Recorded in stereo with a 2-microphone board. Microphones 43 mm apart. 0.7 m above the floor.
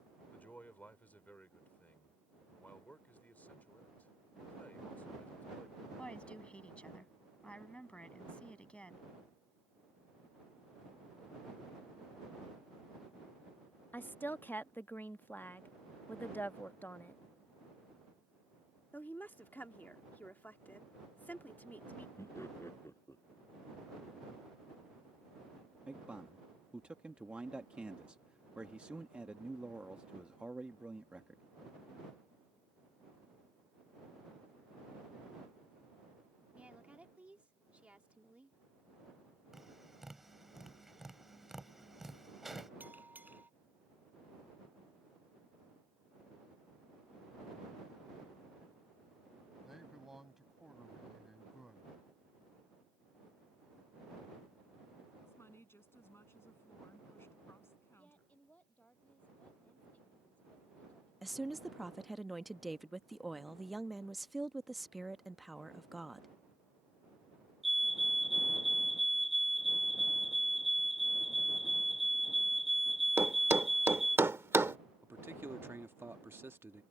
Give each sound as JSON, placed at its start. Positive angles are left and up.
{"t": 0.3, "sound": "a man speaking", "side_deg": 40}
{"t": 6.0, "sound": "a woman speaking", "side_deg": 25}
{"t": 13.9, "sound": "a woman speaking", "side_deg": 50}
{"t": 18.9, "sound": "a woman speaking", "side_deg": 45}
{"t": 22.2, "sound": "laughter", "side_deg": 85}
{"t": 25.9, "sound": "a man speaking", "side_deg": -25}
{"t": 36.5, "sound": "a woman speaking", "side_deg": -30}
{"t": 39.5, "sound": "tapping", "side_deg": -5}
{"t": 42.8, "sound": "a bell", "side_deg": -45}
{"t": 49.6, "sound": "a man speaking", "side_deg": -10}
{"t": 55.2, "sound": "a woman speaking", "side_deg": 65}
{"t": 58.0, "sound": "a woman speaking", "side_deg": 30}
{"t": 61.2, "sound": "a woman speaking", "side_deg": 0}
{"t": 67.6, "sound": "a fire alarm", "side_deg": 0}
{"t": 73.2, "sound": "a thud", "side_deg": -70}
{"t": 75.0, "sound": "a man speaking", "side_deg": -55}